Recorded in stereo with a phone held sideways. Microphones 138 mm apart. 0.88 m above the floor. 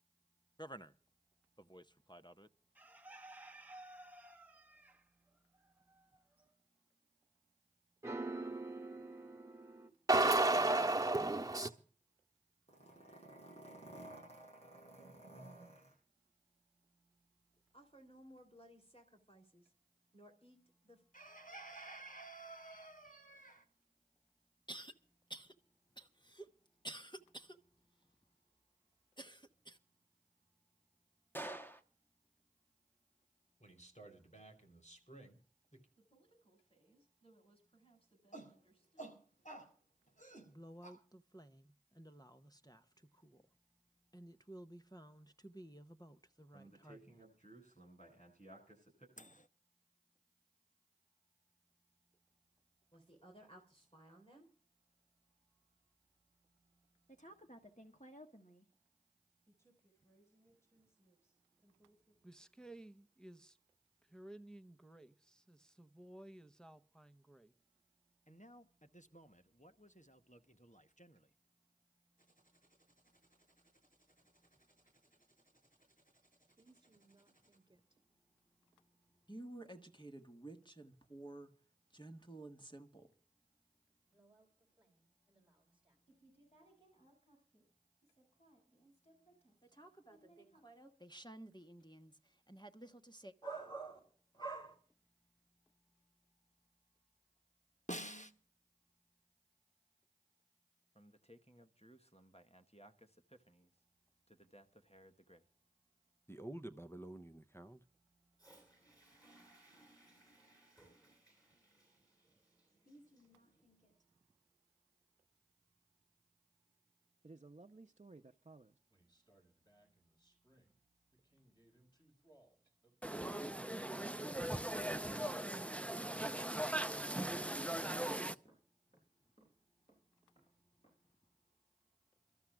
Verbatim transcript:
Governor, a voice replied out of it. Offer no more bloody sacrifices, nor eat the... When he started back in the spring, the, the political phase, though it was perhaps the best understood. Blow out the flame and allow the staff to cool, and it will be found to be of about the right height. From the taking of Jerusalem by Antiochus Epiphanes. Was the other out to spy on them? They talk about the thing quite openly. He took it, raising it to his lips. Biscay is Pyrenean grace, as Savoy is Alpine grape. And now, at this moment, what was his outlook into life generally? Please do not forget. Here were educated rich and poor, gentle and simple. Blow out the flame and allow the staff. If you do that again, I'll cuff you, he said quietly and still protested. They talk about the thing quite open. They shunned the Indians and had little to say. From the taking of Jerusalem by Antiochus Epiphanes to the death of Herod the Great. The older Babylonian account. Please do not think it. It is a lovely story that followed. When he started back in the spring, the king gave him two thralls.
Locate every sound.
0.6 s a man speaking: 35° left (ahead or behind), 0.6 m
2.8 s a bird: 10° right (ahead or behind), 1.2 m
8.0 s a piano: 20° right (ahead or behind), 1.1 m
10.1 s a drill: 25° right (ahead or behind), 0.9 m
12.7 s a zipper: 50° left (ahead or behind), 8.5 m
17.7 s a woman speaking: 45° left (ahead or behind), 3 m
21.1 s a bird: 75° left (ahead or behind), 1.3 m
24.7 s a cough: 35° left (ahead or behind), 1.0 m
31.4 s a gunshot: 15° left (ahead or behind), 1.0 m
33.6 s a man speaking: 60° left (ahead or behind), 3 m
36.0 s a woman speaking: 45° left (ahead or behind), 6.5 m
38.3 s a shout: 65° left (ahead or behind), 6 m
40.5 s a woman speaking: 30° left (ahead or behind), 0.7 m
46.5 s a man speaking: 60° left (ahead or behind), 9.5 m
49.2 s a microwave: 70° left (ahead or behind), 0.6 m
52.9 s a woman speaking: 45° left (ahead or behind), 3.5 m
57.1 s a woman speaking: 65° left (ahead or behind), 1.4 m
59.5 s a woman speaking: 20° left (ahead or behind), 4.5 m
62.2 s a man speaking: 5° left (ahead or behind), 0.7 m
68.3 s a man speaking: 65° left (ahead or behind), 0.9 m
72.2 s typing on a keyboard: 85° left, 8 m
76.6 s a woman speaking: 30° right (ahead or behind), 3 m
79.3 s a woman speaking: 35° left (ahead or behind), 1.5 m
84.0 s a woman speaking: 5° right (ahead or behind), 5.5 m
86.1 s a woman speaking: 50° left (ahead or behind), 6.5 m
89.6 s a woman speaking: 35° left (ahead or behind), 2.5 m
91.0 s a woman speaking: 30° left (ahead or behind), 1.0 m
93.4 s a shout: 30° left (ahead or behind), 3 m
97.9 s a snare drum: 60° left (ahead or behind), 0.9 m
101.0 s a man speaking: 50° left (ahead or behind), 1.0 m
106.3 s a man speaking: 20° left (ahead or behind), 0.6 m
108.4 s a toilet flushing: 25° left (ahead or behind), 10 m
112.8 s a woman speaking: 65° left (ahead or behind), 9.5 m
117.2 s a man speaking: 55° right (ahead or behind), 0.6 m
118.9 s a man speaking: 30° left (ahead or behind), 5 m
123.0 s frying: 10° left (ahead or behind), 0.5 m
128.4 s footsteps: 45° left (ahead or behind), 8.5 m; by 131.0 s 50° left (ahead or behind), 12.5 m